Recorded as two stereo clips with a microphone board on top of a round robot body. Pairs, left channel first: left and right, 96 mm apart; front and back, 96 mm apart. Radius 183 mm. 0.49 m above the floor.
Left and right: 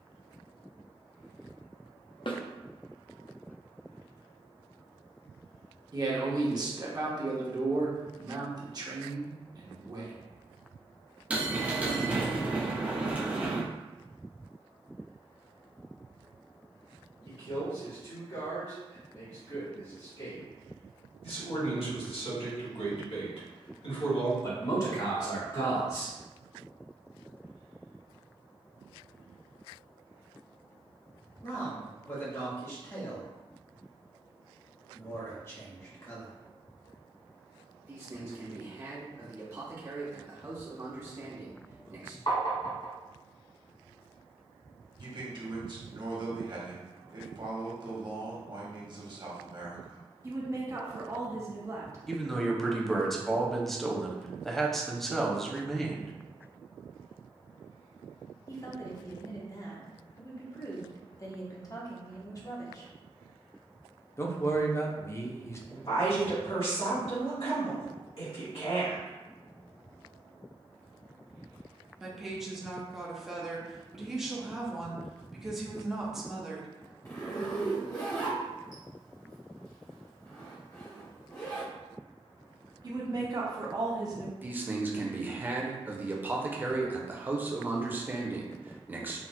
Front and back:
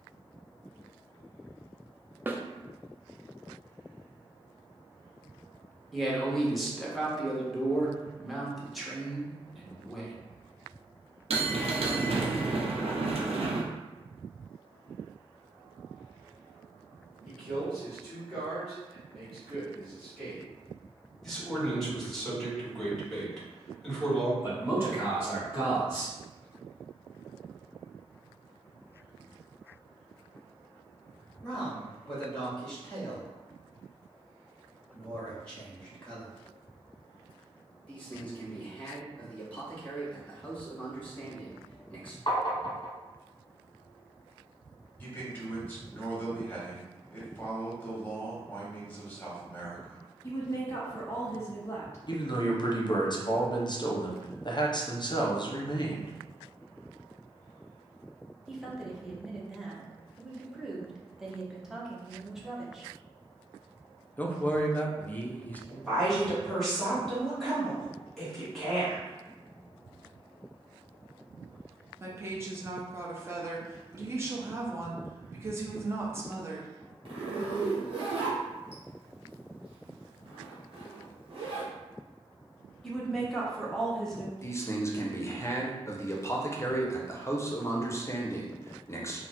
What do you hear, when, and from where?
2.3 s a snare drum: 110° left, 0.6 m
5.9 s a man speaking: 90° right, 1.1 m
11.3 s a bell: 165° right, 0.6 m
17.2 s a man speaking: 90° left, 1.9 m
21.2 s a man speaking: 85° left, 1.8 m
24.4 s a man speaking: 120° left, 1.9 m
31.4 s a man speaking: 75° left, 1.3 m
37.9 s a man speaking: 65° right, 1.2 m
42.3 s tapping: 50° left, 0.9 m
45.0 s a man speaking: 70° right, 1.3 m
50.2 s a woman speaking: 45° right, 1.2 m
52.1 s a man speaking: 5° left, 0.8 m
58.5 s a woman speaking: 95° left, 0.9 m
64.2 s a man speaking: 60° left, 0.7 m
65.7 s a woman speaking: 85° left, 1.9 m
72.0 s a woman speaking: 175° right, 0.8 m
77.0 s a zipper: 145° left, 1.0 m
82.8 s a woman speaking: 85° right, 0.8 m
84.4 s a man speaking: 35° right, 0.8 m